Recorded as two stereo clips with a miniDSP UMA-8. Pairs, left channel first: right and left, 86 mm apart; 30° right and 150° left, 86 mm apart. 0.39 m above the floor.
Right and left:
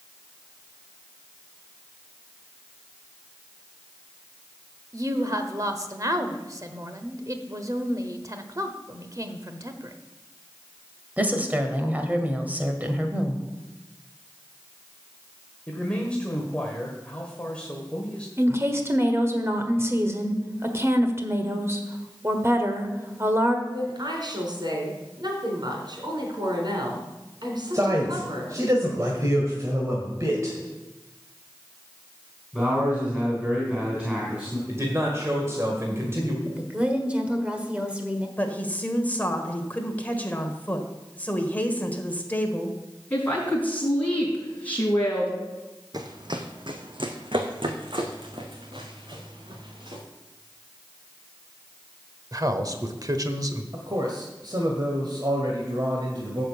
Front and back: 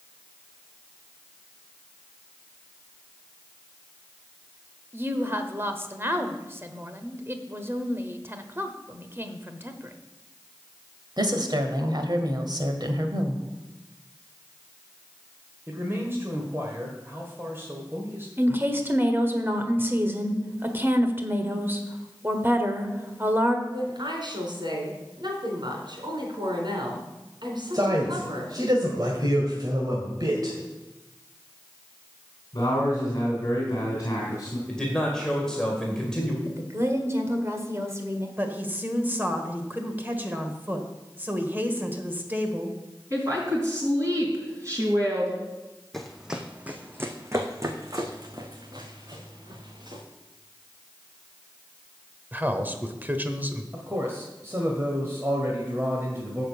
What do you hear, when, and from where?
4.9 s a woman speaking: 105° left, 1.0 m
11.2 s a woman speaking: 155° left, 1.6 m
15.7 s a man speaking: 160° right, 1.6 m
18.4 s a woman speaking: 115° left, 1.3 m
23.7 s a woman speaking: 120° left, 3.5 m
27.7 s a man speaking: 130° left, 1.7 m
32.5 s a man speaking: 20° left, 3 m
34.7 s a man speaking: 50° left, 1.9 m
36.5 s a woman speaking: 155° left, 1.5 m
38.4 s a woman speaking: 150° right, 1.6 m
43.1 s a woman speaking: 160° right, 4 m
45.9 s running footsteps: 55° left, 1.1 m; by 50.0 s 115° left, 3 m
52.3 s a man speaking: 90° left, 1.1 m
53.7 s a man speaking: 100° left, 1.5 m